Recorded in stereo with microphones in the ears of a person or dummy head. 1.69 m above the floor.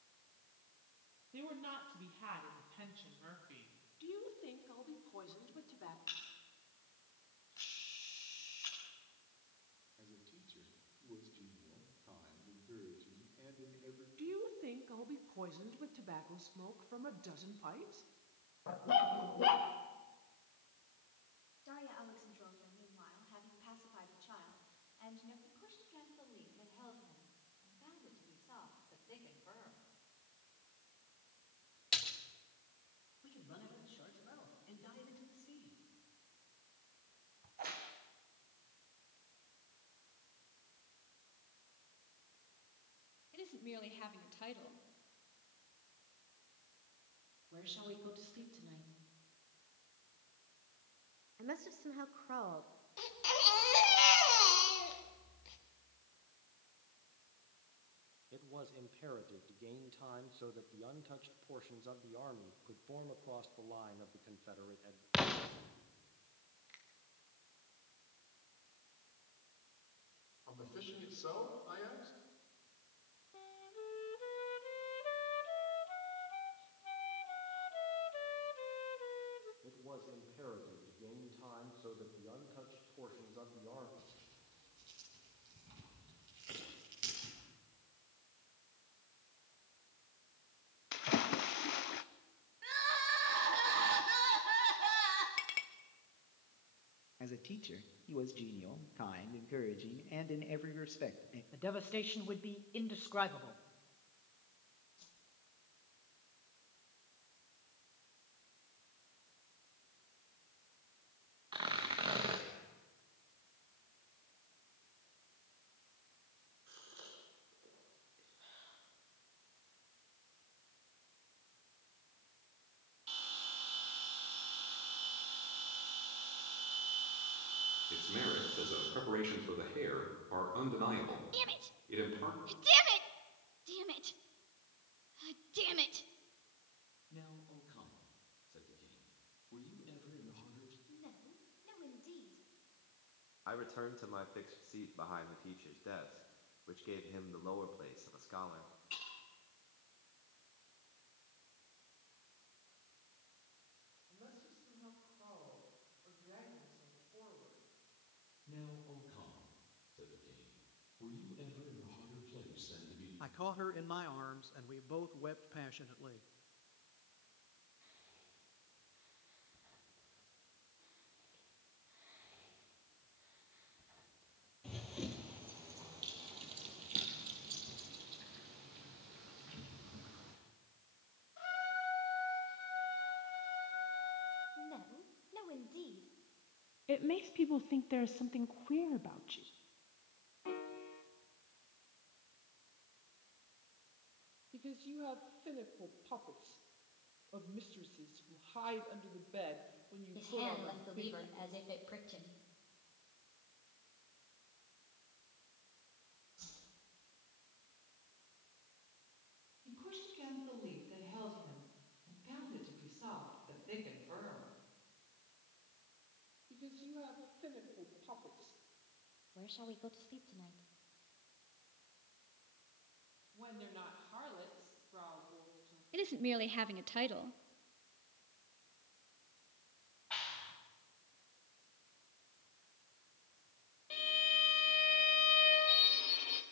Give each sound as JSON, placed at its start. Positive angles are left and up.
{"t": 1.3, "sound": "a woman speaking", "side_deg": -40, "distance_m": 1.6}
{"t": 4.0, "sound": "a woman speaking", "side_deg": 70, "distance_m": 3.5}
{"t": 6.1, "sound": "a camera shutter", "side_deg": 15, "distance_m": 8.5}
{"t": 10.0, "sound": "a man speaking", "side_deg": -15, "distance_m": 4.5}
{"t": 14.2, "sound": "a woman speaking", "side_deg": -50, "distance_m": 1.2}
{"t": 18.7, "sound": "a dog barking", "side_deg": 50, "distance_m": 2.0}
{"t": 21.6, "sound": "a woman speaking", "side_deg": 65, "distance_m": 4.0}
{"t": 25.4, "sound": "a woman speaking", "side_deg": 20, "distance_m": 6.0}
{"t": 31.9, "sound": "a splash", "side_deg": 5, "distance_m": 2.5}
{"t": 33.2, "sound": "a man speaking", "side_deg": 55, "distance_m": 9.5}
{"t": 37.4, "sound": "a crack", "side_deg": -45, "distance_m": 1.8}
{"t": 43.3, "sound": "a woman speaking", "side_deg": 45, "distance_m": 2.5}
{"t": 47.5, "sound": "a woman speaking", "side_deg": -65, "distance_m": 4.0}
{"t": 51.4, "sound": "a woman speaking", "side_deg": -45, "distance_m": 1.0}
{"t": 53.0, "sound": "a baby crying", "side_deg": 60, "distance_m": 2.5}
{"t": 58.3, "sound": "a man speaking", "side_deg": -45, "distance_m": 1.0}
{"t": 65.1, "sound": "an explosion", "side_deg": -5, "distance_m": 1.3}
{"t": 66.7, "sound": "a finger snap", "side_deg": -10, "distance_m": 1.9}
{"t": 70.5, "sound": "a man speaking", "side_deg": 85, "distance_m": 6.5}
{"t": 73.3, "sound": "a flute", "side_deg": 35, "distance_m": 0.8}
{"t": 79.6, "sound": "a man speaking", "side_deg": -20, "distance_m": 3.0}
{"t": 84.0, "sound": "tearing paper", "side_deg": -60, "distance_m": 8.0}
{"t": 90.9, "sound": "a splash", "side_deg": 55, "distance_m": 0.7}
{"t": 92.6, "sound": "crying", "side_deg": -55, "distance_m": 1.8}
{"t": 95.4, "sound": "a clink", "side_deg": 50, "distance_m": 0.8}
{"t": 97.2, "sound": "a man speaking", "side_deg": 45, "distance_m": 1.6}
{"t": 101.5, "sound": "a man speaking", "side_deg": 10, "distance_m": 1.7}
{"t": 105.0, "sound": "a whoosh", "side_deg": 30, "distance_m": 2.5}
{"t": 111.5, "sound": "tearing paper", "side_deg": -25, "distance_m": 1.8}
{"t": 116.7, "sound": "a gasp", "side_deg": -60, "distance_m": 4.5}
{"t": 123.1, "sound": "a bell", "side_deg": -30, "distance_m": 5.0}
{"t": 127.9, "sound": "a man speaking", "side_deg": -40, "distance_m": 4.0}
{"t": 131.3, "sound": "a shout", "side_deg": -60, "distance_m": 0.8}
{"t": 137.1, "sound": "a man speaking", "side_deg": 70, "distance_m": 4.0}
{"t": 140.9, "sound": "a woman speaking", "side_deg": 75, "distance_m": 4.0}
{"t": 143.5, "sound": "a man speaking", "side_deg": 80, "distance_m": 1.5}
{"t": 148.9, "sound": "breaking glass", "side_deg": 40, "distance_m": 10.0}
{"t": 154.1, "sound": "a woman speaking", "side_deg": -35, "distance_m": 7.5}
{"t": 158.5, "sound": "a man speaking", "side_deg": 35, "distance_m": 7.0}
{"t": 163.2, "sound": "a man speaking", "side_deg": 70, "distance_m": 0.7}
{"t": 167.8, "sound": "whispering", "side_deg": -10, "distance_m": 2.5}
{"t": 174.6, "sound": "running footsteps", "side_deg": 5, "distance_m": 2.5}
{"t": 181.4, "sound": "a trumpet", "side_deg": 65, "distance_m": 5.0}
{"t": 184.6, "sound": "a woman speaking", "side_deg": 20, "distance_m": 1.8}
{"t": 186.9, "sound": "a woman speaking", "side_deg": 30, "distance_m": 0.7}
{"t": 190.4, "sound": "a piano", "side_deg": 50, "distance_m": 1.5}
{"t": 194.5, "sound": "a woman speaking", "side_deg": -30, "distance_m": 2.0}
{"t": 200.2, "sound": "a woman speaking", "side_deg": 20, "distance_m": 3.0}
{"t": 206.4, "sound": "a whoosh", "side_deg": -80, "distance_m": 8.5}
{"t": 209.7, "sound": "a woman speaking", "side_deg": -40, "distance_m": 6.5}
{"t": 216.5, "sound": "a woman speaking", "side_deg": -30, "distance_m": 4.0}
{"t": 219.3, "sound": "a woman speaking", "side_deg": 25, "distance_m": 2.0}
{"t": 223.3, "sound": "a woman speaking", "side_deg": -30, "distance_m": 3.5}
{"t": 225.9, "sound": "a woman speaking", "side_deg": -35, "distance_m": 0.6}
{"t": 230.1, "sound": "a clap", "side_deg": 5, "distance_m": 6.5}
{"t": 233.9, "sound": "a violin", "side_deg": 40, "distance_m": 2.0}